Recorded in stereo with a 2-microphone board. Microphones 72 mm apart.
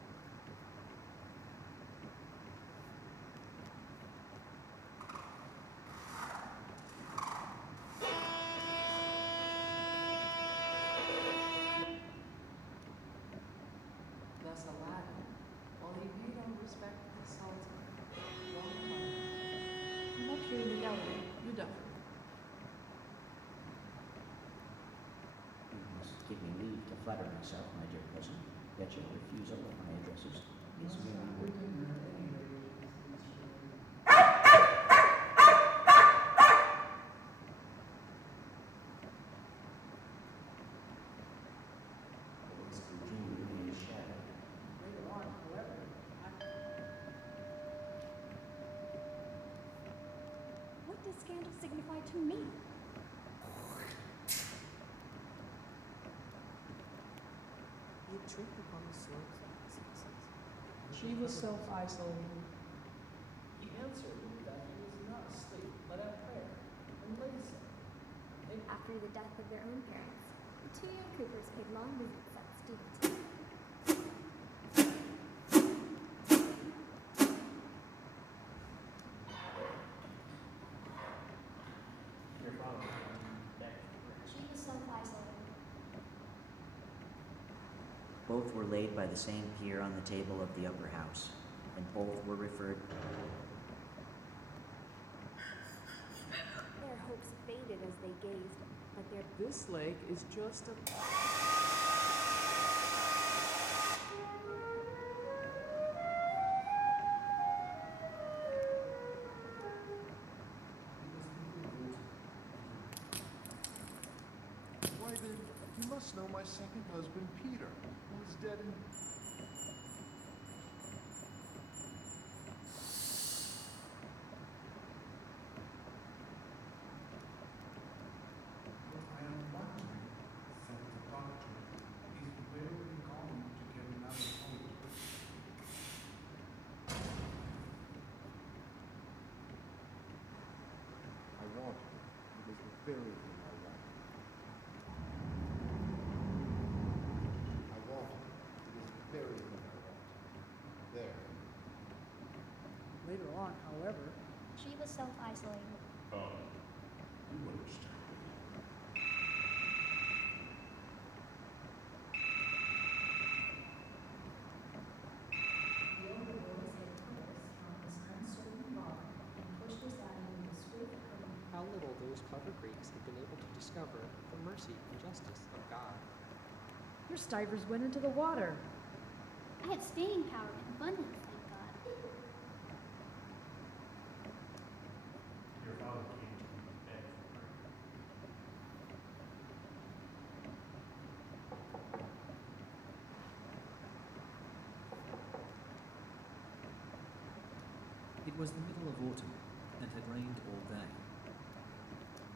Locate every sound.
5.0 s a zipper: 80° right, 3 m
8.0 s a violin: 65° left (ahead or behind), 0.7 m
14.4 s a woman speaking: 70° right (ahead or behind), 2.5 m
18.1 s a violin: 35° left (ahead or behind), 4.5 m
20.2 s a woman speaking: 10° right (ahead or behind), 1.0 m
25.7 s a man speaking: 65° right (ahead or behind), 1.4 m
30.6 s a woman speaking: 40° right (ahead or behind), 4.5 m
34.1 s a dog barking: 45° right (ahead or behind), 1.0 m
42.5 s a man speaking: 65° right (ahead or behind), 3.5 m
44.8 s a woman speaking: 25° right (ahead or behind), 2.5 m
46.4 s a clink: 5° right (ahead or behind), 1.7 m
50.9 s a woman speaking: 15° right (ahead or behind), 0.7 m
53.4 s throat clearing: 35° left (ahead or behind), 1.6 m
58.1 s a man speaking: 45° left (ahead or behind), 0.8 m
60.9 s a woman speaking: 60° right (ahead or behind), 1.1 m
63.5 s a man speaking: 85° right, 3 m
68.7 s a woman speaking: 55° right (ahead or behind), 0.9 m
73.0 s a whoosh: centre (ahead or behind), 0.7 m
78.6 s a squeak: 15° left (ahead or behind), 4.5 m
82.3 s a man speaking: 70° right (ahead or behind), 3.5 m
84.3 s a woman speaking: 80° right, 3.5 m
88.3 s a man speaking: 35° right (ahead or behind), 0.8 m
92.9 s a gunshot: 5° left (ahead or behind), 3.5 m
95.4 s breathing: 25° left (ahead or behind), 1.4 m
96.8 s a woman speaking: 25° left (ahead or behind), 0.6 m
99.4 s a woman speaking: 35° left (ahead or behind), 0.5 m
100.9 s a hair dryer: 40° right (ahead or behind), 1.5 m
104.1 s a flute: 35° left (ahead or behind), 7 m
111.0 s a man speaking: 35° left (ahead or behind), 5.5 m
112.9 s chewing: 25° right (ahead or behind), 0.6 m
115.0 s a man speaking: 15° right (ahead or behind), 0.6 m
118.9 s a bell: 35° left (ahead or behind), 7 m
122.7 s a hiss: 50° right (ahead or behind), 4.5 m
128.8 s a man speaking: 5° right (ahead or behind), 5 m
134.1 s a splash: 10° left (ahead or behind), 4 m
136.9 s an explosion: 65° right (ahead or behind), 1.6 m
141.4 s a man speaking: 30° right (ahead or behind), 0.8 m
144.9 s a sliding door: 30° right (ahead or behind), 2 m
147.7 s a man speaking: 15° left (ahead or behind), 1.9 m
153.0 s a woman speaking: 30° left (ahead or behind), 0.5 m
154.6 s a woman speaking: 10° left (ahead or behind), 0.7 m
156.1 s a man speaking: 35° right (ahead or behind), 2.5 m
158.9 s a phone ringing: 10° right (ahead or behind), 5.5 m
165.9 s a woman speaking: 20° right (ahead or behind), 4.5 m
171.5 s a man speaking: centre (ahead or behind), 0.6 m
177.1 s a woman speaking: 15° right (ahead or behind), 0.5 m
179.6 s a woman speaking: 20° left (ahead or behind), 0.7 m
181.8 s a cowbell: 15° left (ahead or behind), 6.5 m
185.5 s a man speaking: 5° right (ahead or behind), 4 m
191.5 s knocking: 15° right (ahead or behind), 1.1 m
198.2 s a man speaking: 30° right (ahead or behind), 0.9 m